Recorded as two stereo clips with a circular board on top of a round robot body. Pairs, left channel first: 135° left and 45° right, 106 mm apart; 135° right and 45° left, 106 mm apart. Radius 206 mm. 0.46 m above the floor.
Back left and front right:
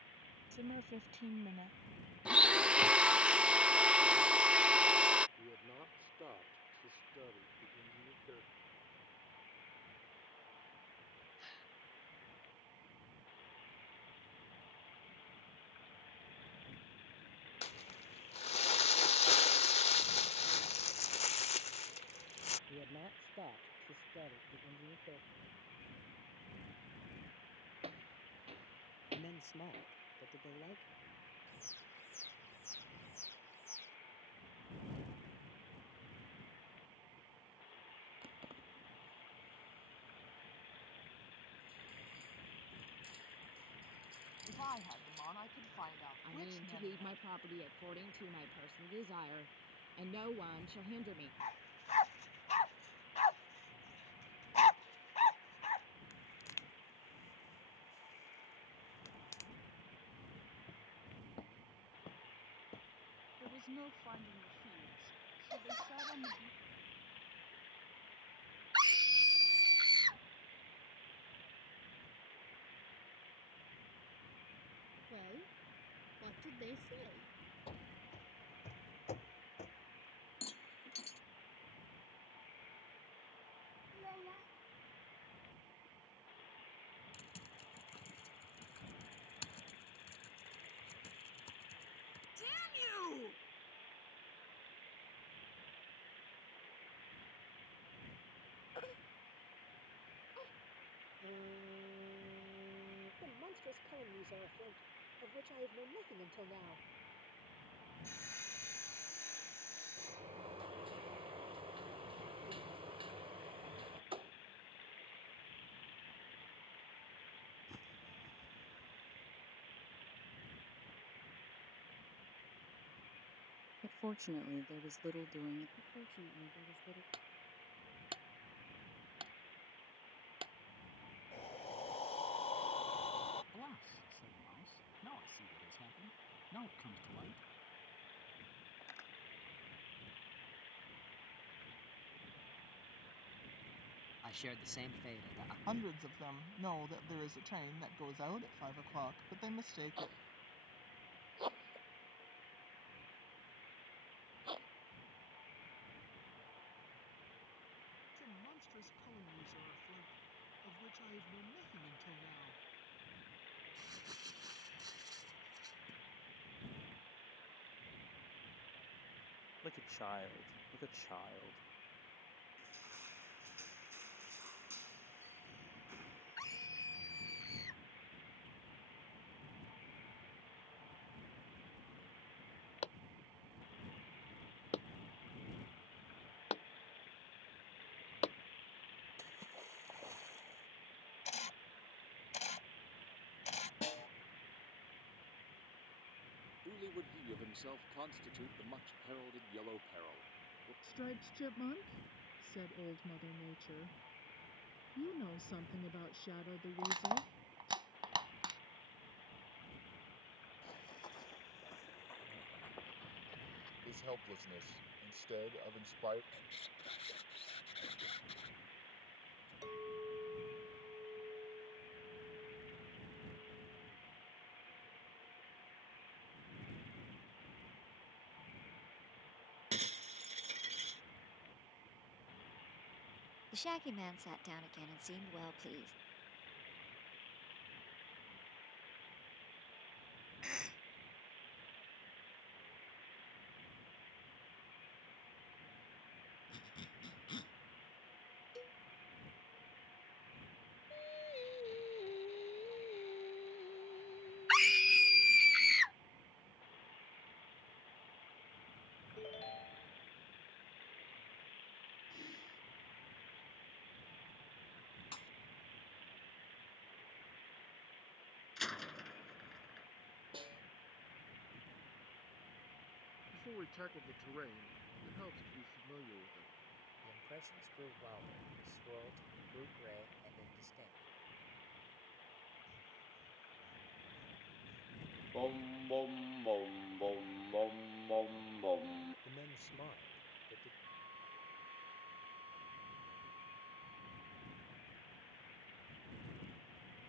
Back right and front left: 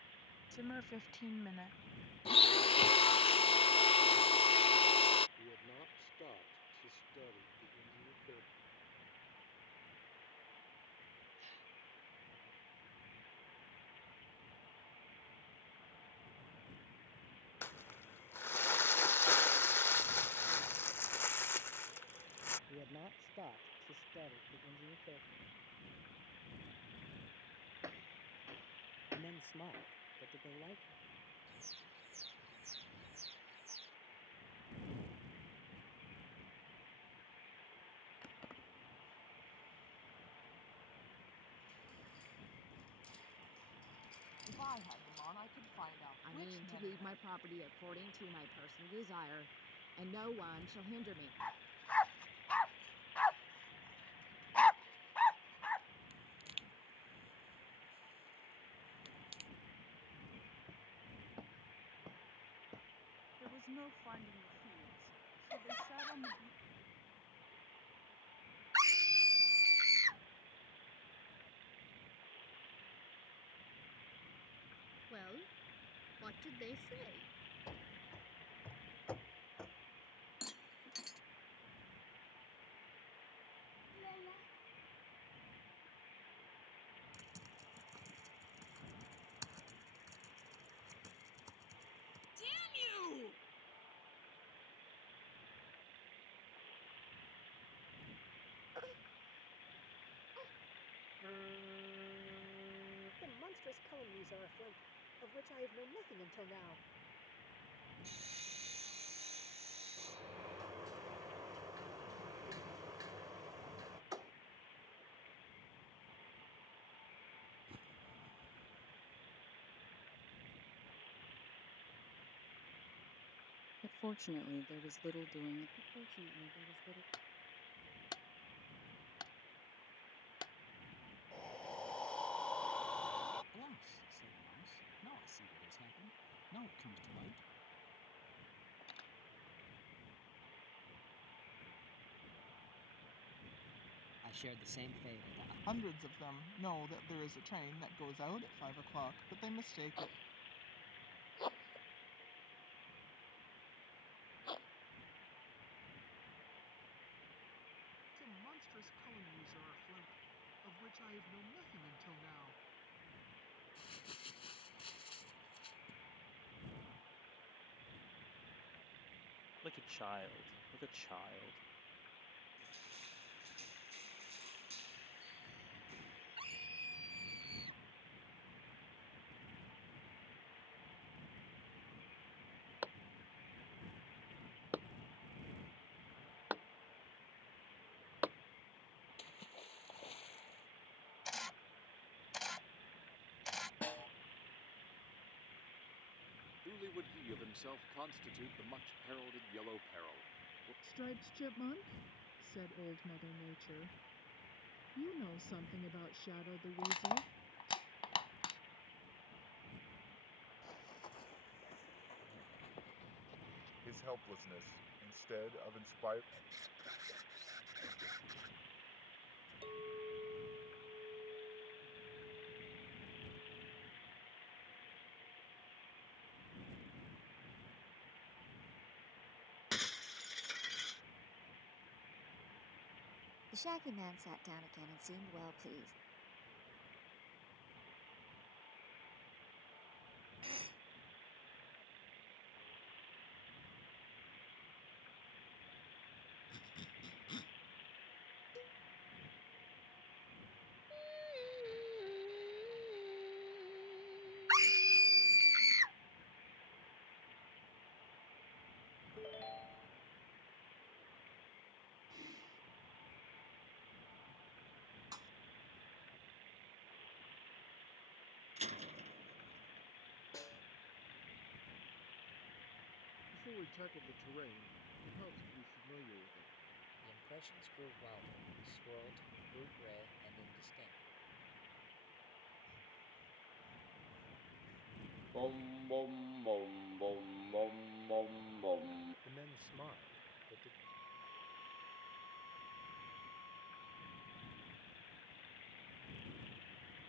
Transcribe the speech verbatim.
Simmer fifteen minutes. He had not stopped to study the Indian character. He had not stopped to study the Indian character. The men smiled, but did they like him? If I had them on, I could find out I which mean to keep my property according to my personal desire, and no one shall hinder me. There was no finding the fields, so they sat on the beach. Well, what did they say? Lola. Damn you! The monstrous calumnies are afloat, of which I have known nothing until now. But fortunately, there was little doing. But fortunately, there was little. Alas, said the mouse, now I see what has happened. Now it comes to light. I shared the same fate as the hundreds of them know that there is a train that goes out at five o'clock, but they mistake it. Some monstrous calumnies are afloat, of which I have known nothing until now. Like a child, like a child. Duly would he of himself constitute the much heralded yellow peril. Striped Chipmunk, said Old Mother Nature, you know something about Shadow the Weasel. His helplessness, instead of inspiring. The Shaggy Man sat down again and seemed well pleased. Before we tackled the terrain, it helps to be familiar with it. The impressions grew wilder, swirled, grew gray and indistinct. Bum, bum, bum, bum, bum, bum, bum. The men smiled, but did...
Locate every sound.
0.5 s a woman speaking: 45° right
2.2 s a blender: 125° right
5.4 s a man speaking: 120° right
11.4 s a gasp: 45° left
17.6 s crumpling: 155° left
22.7 s a man speaking: 10° right
27.8 s footsteps: 15° right; by 29.9 s 25° right
29.1 s a man speaking: 155° left
31.5 s an alarm: 65° left
38.2 s keys jangling: 55° right
44.5 s a woman speaking: 175° right
46.2 s a woman speaking: 10° right
51.4 s a dog barking: 145° left
56.1 s a pop: 70° left
60.4 s footsteps: 100° left
63.4 s a woman speaking: 20° right
65.5 s laughter: 75° right
68.7 s a scream: 5° right
75.1 s a woman speaking: 45° right
77.7 s running footsteps: 165° left; by 80.0 s 140° left
80.4 s a rattle: 130° left
83.9 s a child speaking: 110° right
87.1 s typing on a keyboard: 105° left
92.4 s a shout: 160° right
98.8 s a baby crying: 95° left
101.2 s a trumpet: 30° right
103.2 s a man speaking: 75° right
108.0 s sawing: 65° left
110.0 s a sliding door: 10° right
114.1 s a thud: 10° right
117.7 s a bird: 15° left
123.8 s a woman speaking: 90° right
125.8 s a woman speaking: 100° left
127.1 s a clunk: 85° right
131.3 s breathing: 145° left
133.5 s a man speaking: 150° right
138.8 s cutlery clinking: 160° right
144.2 s a man speaking: 40° left
145.7 s a woman speaking: 90° right
150.0 s a zipper: 90° right
158.2 s a man speaking: 125° left
163.8 s crumpling: 100° right
169.6 s a man speaking: 120° left
172.6 s crushing: 25° left
176.4 s a scream: 75° left
182.8 s a clap: 120° left
189.2 s a splash: 110° right
191.2 s a camera shutter: 135° left
193.8 s a snare drum: 150° left
196.7 s a man speaking: 35° right
200.8 s a woman speaking: straight behind
206.8 s crushing: 95° right
210.6 s running footsteps: 165° left; by 213.8 s 145° right
213.8 s a man speaking: 25° right
216.3 s a squeak: 105° left
219.6 s a clink: 10° left
229.7 s breaking glass: 45° right
233.5 s a woman speaking: 40° left
240.4 s a cough: 35° left
246.5 s a zipper: straight behind
248.6 s a cowbell: 140° right
250.9 s singing: 125° left
254.5 s a scream: 45° left
259.2 s a ringtone: 150° left
262.1 s whispering: 90° left
265.1 s a pop: 100° left
268.6 s a door slam: 45° left
270.3 s a snare drum: 80° right
273.3 s a man speaking: 130° right
277.0 s a man speaking: 105° right
282.7 s breathing: 145° left
285.3 s singing: 40° left
289.2 s a man speaking: 120° left
290.8 s a flute: 80° right